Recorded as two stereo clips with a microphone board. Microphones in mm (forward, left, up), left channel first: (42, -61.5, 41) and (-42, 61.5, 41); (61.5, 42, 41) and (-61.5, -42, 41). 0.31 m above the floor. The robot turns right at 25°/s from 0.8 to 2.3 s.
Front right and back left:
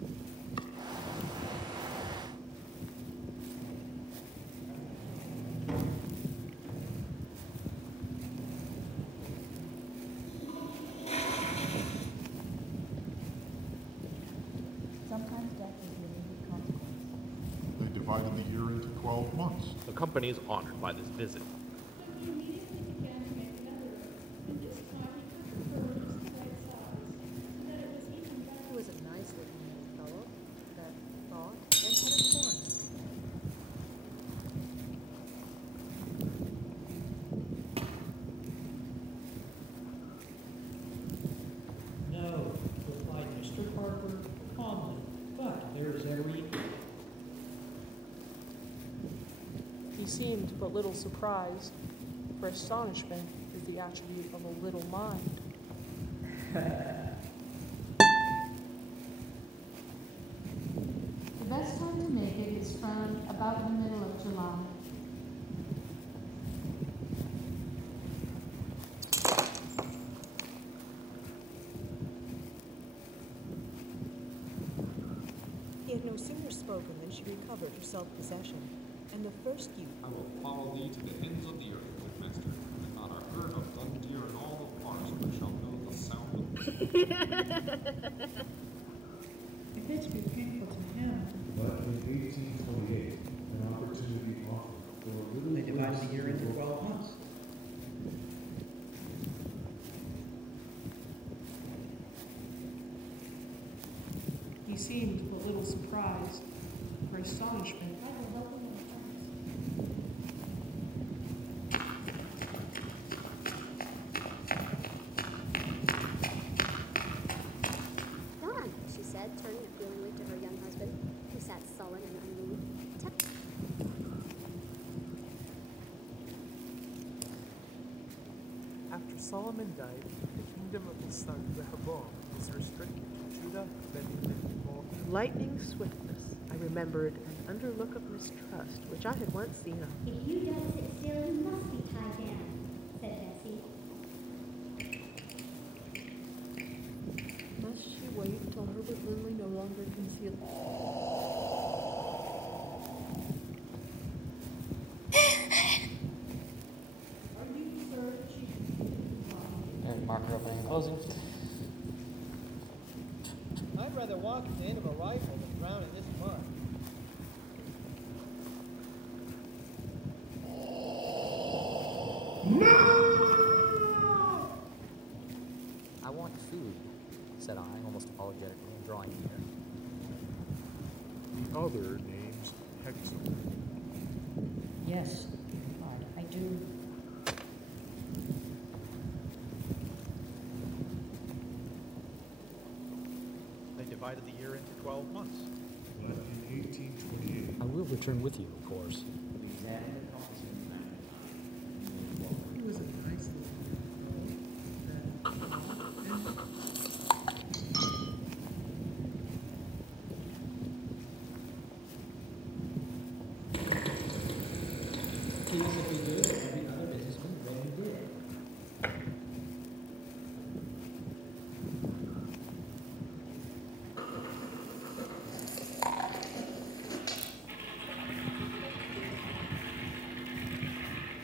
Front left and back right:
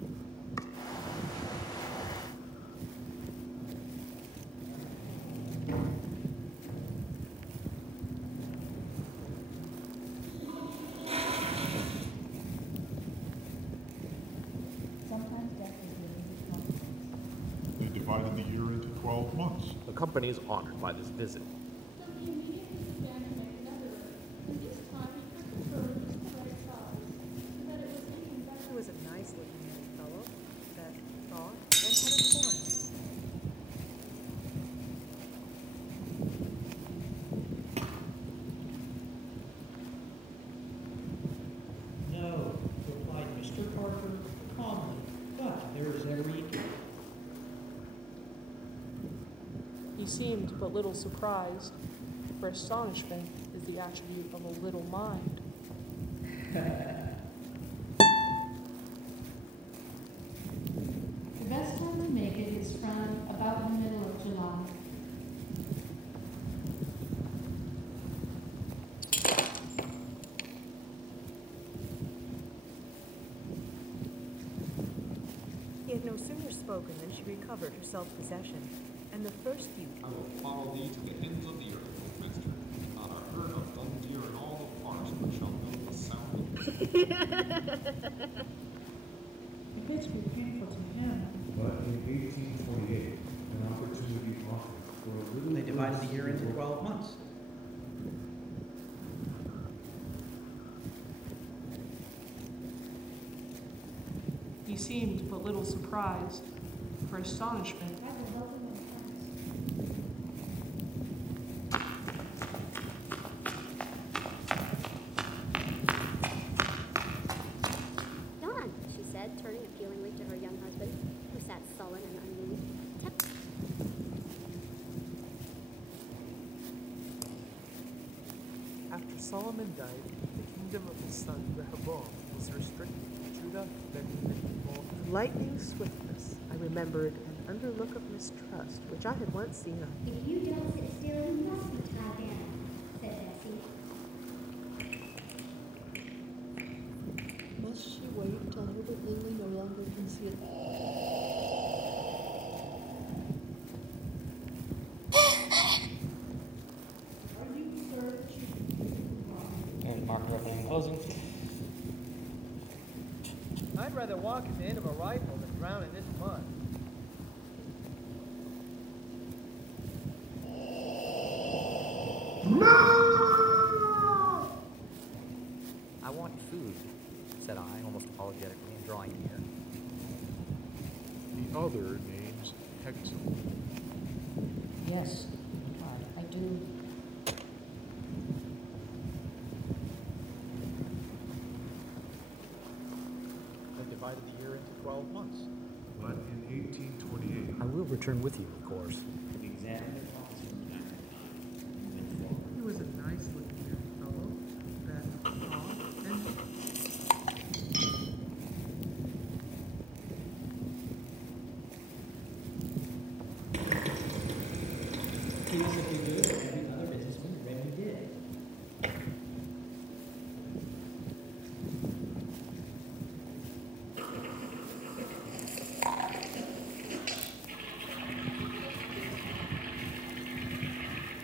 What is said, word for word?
They divided the year into twelve months. The company is honored by this visit. So he immediately began to make another order. This time he took the fur just the right size, so that it was even better. He was a nice-looking young fellow that thought and had a horn. No, replied Mister Parker calmly, but there is every... He seemed but little surprised, for astonishment is the attribute of a little mind. The best time to make it is from about the middle of July. He had no sooner spoken than she recovered her self-possession. And the first youth. I will follow thee to the ends of the earth, good master, and not a herd of dun deer in all the forest but shall know the sound of it. It may be painful to him. But in eighteen twenty-eight, an opportunity offered for a little... They divided the year into twelve months. He seemed but little surprised, for astonishment. I will help him. Turning appealingly to her young husband, who sat sullen and unmoved. Tep- After Solomon died, the kingdom of his son Rehoboam was restricted to Judah, Benjamin, and Moab. Lightning swiftness, I remembered an underlook of mistrust, which I had once seen on. If you don't sit still, you mustn't tie down, said Bessie. Must she wait till Herbert Linley no longer concealed? Are you, sir, chief? And marker opening and closing. I'd rather walk at the end of a rifle than drown in this mud. No! I want food, said I, almost apologetically, and drawing near. The other name's Hexel. Yes, he replied, I do. They divided the year into twelve months. But in eighteen twenty-eight... I will return with you, of course. Exactly. He was a nice looking fellow. That He was a big good, and every other businessman Redmond did.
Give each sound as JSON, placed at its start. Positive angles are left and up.
{"t": 0.6, "sound": "chopping", "azimuth_deg": -20, "distance_m": 1.9}
{"t": 4.7, "sound": "a sliding door", "azimuth_deg": 35, "distance_m": 9.0}
{"t": 10.3, "sound": "a toilet flushing", "azimuth_deg": -100, "distance_m": 3.5}
{"t": 15.1, "sound": "a woman speaking", "azimuth_deg": 65, "distance_m": 2.0}
{"t": 17.8, "sound": "a man speaking", "azimuth_deg": 180, "distance_m": 3.0}
{"t": 19.9, "sound": "a man speaking", "azimuth_deg": -165, "distance_m": 0.9}
{"t": 22.0, "sound": "a woman speaking", "azimuth_deg": 155, "distance_m": 8.5}
{"t": 28.7, "sound": "a woman speaking", "azimuth_deg": 95, "distance_m": 1.4}
{"t": 31.7, "sound": "dishes clattering", "azimuth_deg": -50, "distance_m": 0.6}
{"t": 37.8, "sound": "a thud", "azimuth_deg": 175, "distance_m": 3.0}
{"t": 42.0, "sound": "a man speaking", "azimuth_deg": -5, "distance_m": 8.0}
{"t": 46.5, "sound": "a door slam", "azimuth_deg": -155, "distance_m": 4.0}
{"t": 50.0, "sound": "a woman speaking", "azimuth_deg": -10, "distance_m": 1.4}
{"t": 56.2, "sound": "laughter", "azimuth_deg": 50, "distance_m": 5.5}
{"t": 58.0, "sound": "a guitar", "azimuth_deg": 40, "distance_m": 0.9}
{"t": 61.4, "sound": "a woman speaking", "azimuth_deg": 10, "distance_m": 3.5}
{"t": 69.0, "sound": "breaking glass", "azimuth_deg": 55, "distance_m": 1.4}
{"t": 75.9, "sound": "a woman speaking", "azimuth_deg": 145, "distance_m": 1.2}
{"t": 80.0, "sound": "a man speaking", "azimuth_deg": -100, "distance_m": 4.5}
{"t": 86.6, "sound": "laughter", "azimuth_deg": -105, "distance_m": 0.9}
{"t": 89.8, "sound": "a woman speaking", "azimuth_deg": 85, "distance_m": 6.5}
{"t": 91.5, "sound": "a man speaking", "azimuth_deg": -5, "distance_m": 6.5}
{"t": 95.5, "sound": "a man speaking", "azimuth_deg": 125, "distance_m": 7.5}
{"t": 104.7, "sound": "a woman speaking", "azimuth_deg": -50, "distance_m": 3.5}
{"t": 108.0, "sound": "a woman speaking", "azimuth_deg": 175, "distance_m": 8.5}
{"t": 111.7, "sound": "running footsteps", "azimuth_deg": -30, "distance_m": 7.0}
{"t": 118.4, "sound": "a woman speaking", "azimuth_deg": 95, "distance_m": 1.2}
{"t": 123.2, "sound": "a pop", "azimuth_deg": -35, "distance_m": 3.0}
{"t": 128.9, "sound": "a woman speaking", "azimuth_deg": -105, "distance_m": 0.9}
{"t": 134.9, "sound": "a woman speaking", "azimuth_deg": 10, "distance_m": 0.8}
{"t": 140.1, "sound": "a woman speaking", "azimuth_deg": 25, "distance_m": 7.0}
{"t": 144.8, "sound": "a pop", "azimuth_deg": -70, "distance_m": 3.0}
{"t": 147.6, "sound": "a woman speaking", "azimuth_deg": -160, "distance_m": 2.0}
{"t": 150.4, "sound": "breathing", "azimuth_deg": -125, "distance_m": 0.9}
{"t": 155.1, "sound": "a gasp", "azimuth_deg": -85, "distance_m": 0.9}
{"t": 157.3, "sound": "a woman speaking", "azimuth_deg": 170, "distance_m": 7.0}
{"t": 159.8, "sound": "writing", "azimuth_deg": 0, "distance_m": 1.9}
{"t": 163.8, "sound": "a man speaking", "azimuth_deg": 140, "distance_m": 1.9}
{"t": 170.4, "sound": "breathing", "azimuth_deg": 65, "distance_m": 2.5}
{"t": 172.4, "sound": "a scream", "azimuth_deg": 150, "distance_m": 3.5}
{"t": 176.0, "sound": "a man speaking", "azimuth_deg": -35, "distance_m": 1.1}
{"t": 181.3, "sound": "a man speaking", "azimuth_deg": -90, "distance_m": 0.8}
{"t": 184.8, "sound": "a woman speaking", "azimuth_deg": 85, "distance_m": 3.0}
{"t": 187.3, "sound": "a gunshot", "azimuth_deg": -155, "distance_m": 0.9}
{"t": 193.8, "sound": "a man speaking", "azimuth_deg": -150, "distance_m": 1.3}
{"t": 196.0, "sound": "a man speaking", "azimuth_deg": -65, "distance_m": 5.0}
{"t": 197.6, "sound": "a man speaking", "azimuth_deg": -80, "distance_m": 1.2}
{"t": 199.4, "sound": "a man speaking", "azimuth_deg": 60, "distance_m": 8.0}
{"t": 202.6, "sound": "a woman speaking", "azimuth_deg": 135, "distance_m": 4.0}
{"t": 205.2, "sound": "breathing", "azimuth_deg": 0, "distance_m": 0.6}
{"t": 207.5, "sound": "cutlery clinking", "azimuth_deg": -120, "distance_m": 2.0}
{"t": 213.5, "sound": "a running tap", "azimuth_deg": -105, "distance_m": 4.0}
{"t": 215.5, "sound": "a man speaking", "azimuth_deg": 0, "distance_m": 6.5}
{"t": 218.8, "sound": "tapping", "azimuth_deg": -130, "distance_m": 2.5}
{"t": 224.0, "sound": "breathing", "azimuth_deg": -120, "distance_m": 5.0}
{"t": 227.5, "sound": "typing on a keyboard", "azimuth_deg": -165, "distance_m": 9.0}